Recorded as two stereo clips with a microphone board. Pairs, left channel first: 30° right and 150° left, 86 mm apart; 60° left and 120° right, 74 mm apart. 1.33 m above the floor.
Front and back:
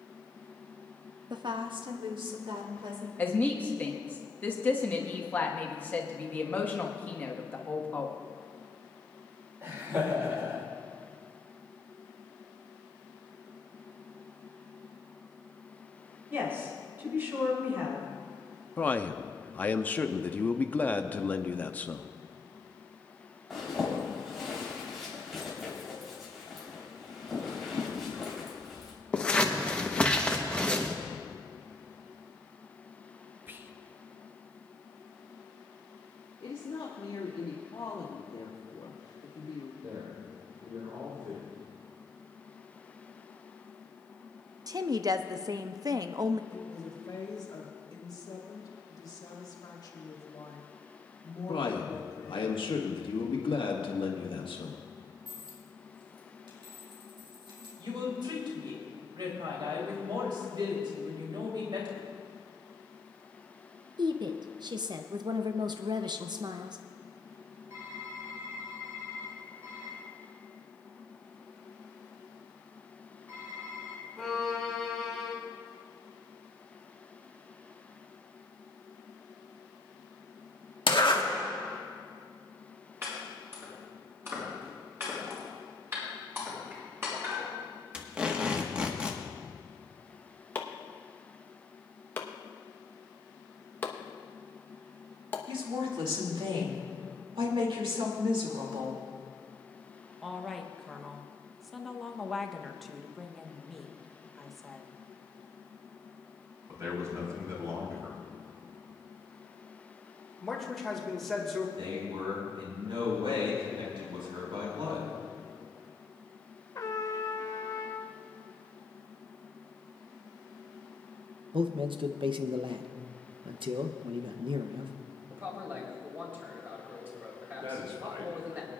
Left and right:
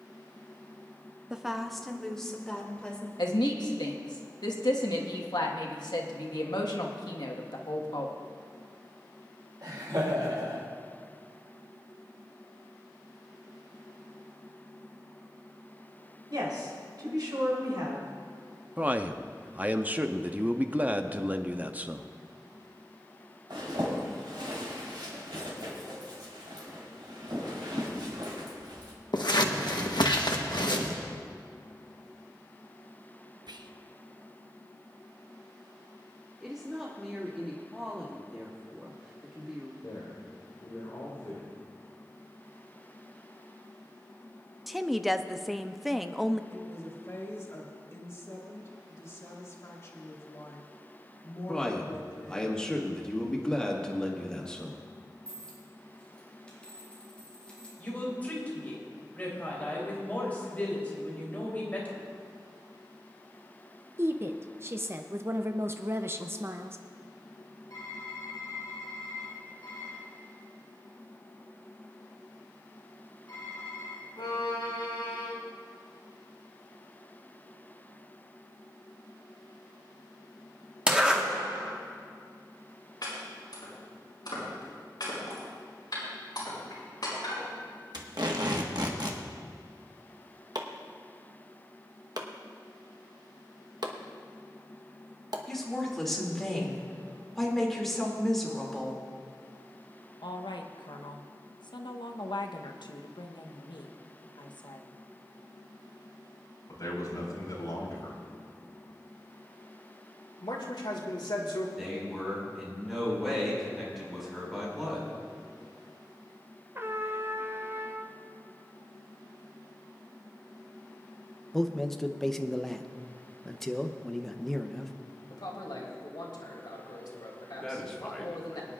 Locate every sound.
1.3 s a woman speaking: 165° left, 0.7 m; by 3.1 s 140° left, 2.5 m
3.2 s a woman speaking: 40° left, 1.4 m
9.6 s laughter: 150° right, 2.5 m
16.3 s a woman speaking: 145° right, 3.5 m
18.8 s a man speaking: 80° right, 0.5 m
23.5 s a zipper: 120° right, 4 m
29.1 s scissors: 50° left, 1.0 m
33.5 s whispering: 145° right, 0.7 m
36.4 s a woman speaking: 35° right, 2.0 m
39.8 s a man speaking: 115° left, 4 m
44.7 s a woman speaking: 155° left, 0.5 m
46.5 s a woman speaking: 10° left, 1.9 m
51.5 s a man speaking: 20° right, 1.6 m
55.3 s a dropped coin: 135° left, 3.5 m
57.8 s a woman speaking: 130° left, 3.5 m
64.0 s a woman speaking: 175° right, 0.7 m
67.7 s typing on a keyboard: 90° left, 4 m
74.2 s a violin: 65° left, 3.5 m
80.9 s a zipper: 40° right, 1.4 m
83.0 s chopping: 90° left, 5 m
87.9 s tape being pulled: 135° right, 1.4 m
90.5 s chopping: 95° right, 1.0 m
95.5 s a woman speaking: 145° left, 2.5 m
100.2 s a woman speaking: 60° left, 0.9 m
106.7 s a man speaking: 100° left, 4 m
110.4 s a man speaking: 60° left, 2.0 m
111.8 s a man speaking: 155° left, 5 m
116.8 s a trumpet: 70° right, 0.5 m
121.5 s a man speaking: 145° left, 0.7 m
125.3 s a man speaking: 85° left, 2.5 m
127.6 s a man speaking: 140° left, 1.8 m